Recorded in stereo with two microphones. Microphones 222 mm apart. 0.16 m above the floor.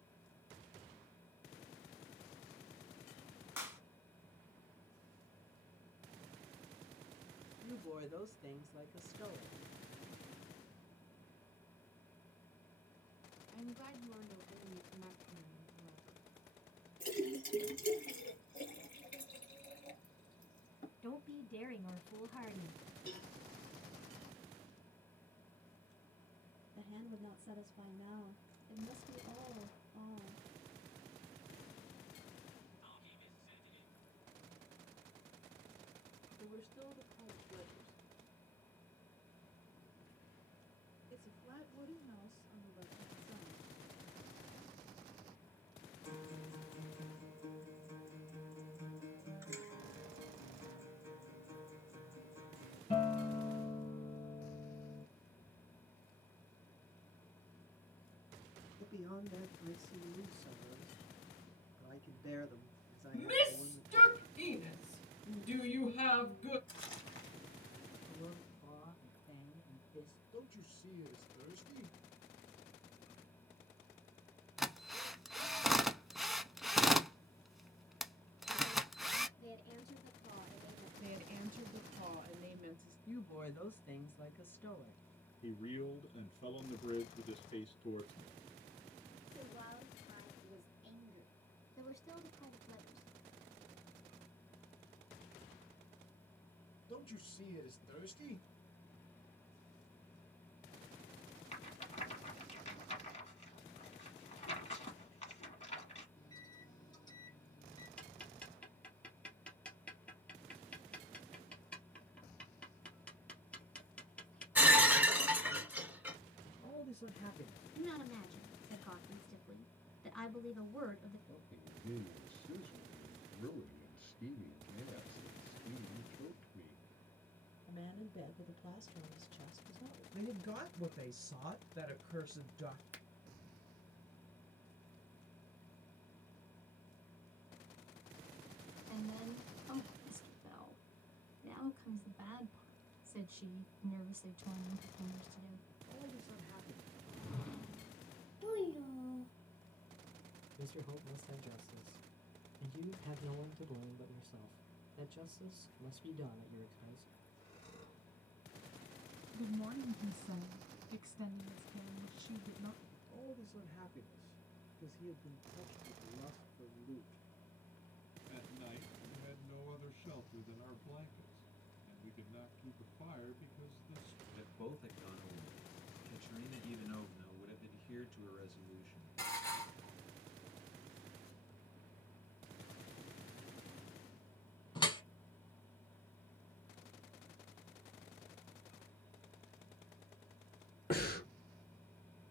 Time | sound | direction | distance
3.6 | a clap | 10° right (ahead or behind) | 1.2 m
7.6 | a woman speaking | 15° right (ahead or behind) | 1.0 m
13.5 | a woman speaking | 5° right (ahead or behind) | 1.8 m
17.0 | a splash | 40° left (ahead or behind) | 1.8 m
21.0 | a woman speaking | 5° left (ahead or behind) | 1.7 m
23.1 | a cowbell | 45° left (ahead or behind) | 1.0 m
26.8 | a woman speaking | 30° right (ahead or behind) | 2 m
32.8 | whispering | 30° left (ahead or behind) | 1.4 m
36.4 | a woman speaking | 10° left (ahead or behind) | 2.5 m
41.1 | a woman speaking | 15° right (ahead or behind) | 2.5 m
46.0 | a guitar | 15° right (ahead or behind) | 1.6 m
52.9 | a guitar | 25° left (ahead or behind) | 2.5 m
58.8 | a man speaking | 15° right (ahead or behind) | 2 m
63.1 | a shout | 35° left (ahead or behind) | 2 m
66.7 | crumpling | 25° left (ahead or behind) | 2.5 m
68.1 | a man speaking | 25° left (ahead or behind) | 1.1 m
70.3 | a man speaking | 25° left (ahead or behind) | 1.9 m
74.6 | a drill | centre (ahead or behind) | 0.5 m
79.4 | a woman speaking | 40° left (ahead or behind) | 2.0 m
81.0 | a woman speaking | 40° right (ahead or behind) | 1.3 m
83.1 | a woman speaking | 10° left (ahead or behind) | 1.5 m
85.4 | a man speaking | 30° left (ahead or behind) | 2.5 m
89.3 | a woman speaking | 25° right (ahead or behind) | 2.5 m
91.8 | a woman speaking | 15° left (ahead or behind) | 1.3 m
96.9 | a man speaking | 25° left (ahead or behind) | 2 m
101.5 | a rattle | 30° left (ahead or behind) | 1.6 m
106.2 | a microwave | 20° left (ahead or behind) | 1.7 m
108.0 | ticking | 5° left (ahead or behind) | 1.7 m
114.5 | breaking glass | 10° right (ahead or behind) | 1.2 m
116.5 | a man speaking | 30° left (ahead or behind) | 1.6 m
117.8 | a woman speaking | 5° left (ahead or behind) | 1.4 m
121.3 | a man speaking | 5° left (ahead or behind) | 2.5 m
127.7 | a woman speaking | 25° left (ahead or behind) | 2.5 m
130.1 | a woman speaking | 20° right (ahead or behind) | 2.5 m
132.9 | a finger snap | 10° right (ahead or behind) | 1.2 m
138.9 | a woman speaking | 10° right (ahead or behind) | 1.5 m
145.7 | a man speaking | 15° left (ahead or behind) | 2 m
147.1 | a whoosh | 5° left (ahead or behind) | 0.5 m
148.4 | a child speaking | 25° left (ahead or behind) | 0.9 m
150.6 | a man speaking | 25° right (ahead or behind) | 1.2 m
157.4 | breathing | 30° left (ahead or behind) | 1.6 m
159.3 | a woman speaking | 20° right (ahead or behind) | 1.9 m
162.9 | a man speaking | 15° left (ahead or behind) | 1.9 m
168.3 | a man speaking | 25° left (ahead or behind) | 2.5 m
174.3 | a man speaking | centre (ahead or behind) | 1.8 m
179.2 | dishes clattering | 15° left (ahead or behind) | 1.9 m
184.8 | dripping | 20° left (ahead or behind) | 0.7 m
190.9 | breathing | 50° left (ahead or behind) | 1.0 m